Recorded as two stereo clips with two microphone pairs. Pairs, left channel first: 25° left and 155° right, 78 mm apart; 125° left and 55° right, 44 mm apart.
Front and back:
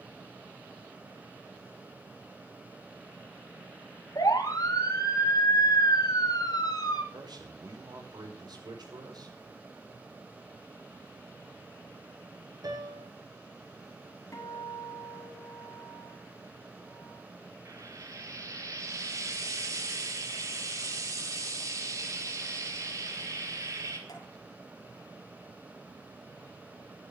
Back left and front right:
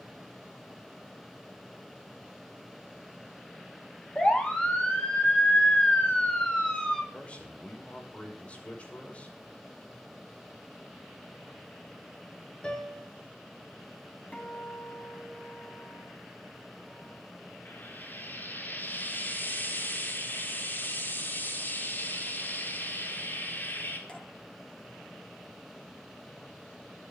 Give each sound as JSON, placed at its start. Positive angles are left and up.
{"t": 4.2, "sound": "a siren", "azimuth_deg": 60, "distance_m": 5.5}
{"t": 7.1, "sound": "a man speaking", "azimuth_deg": -175, "distance_m": 5.5}
{"t": 12.6, "sound": "a piano", "azimuth_deg": -165, "distance_m": 3.0}
{"t": 14.3, "sound": "a guitar", "azimuth_deg": 70, "distance_m": 6.5}
{"t": 17.6, "sound": "frying", "azimuth_deg": 165, "distance_m": 4.5}
{"t": 24.1, "sound": "dripping", "azimuth_deg": 55, "distance_m": 4.5}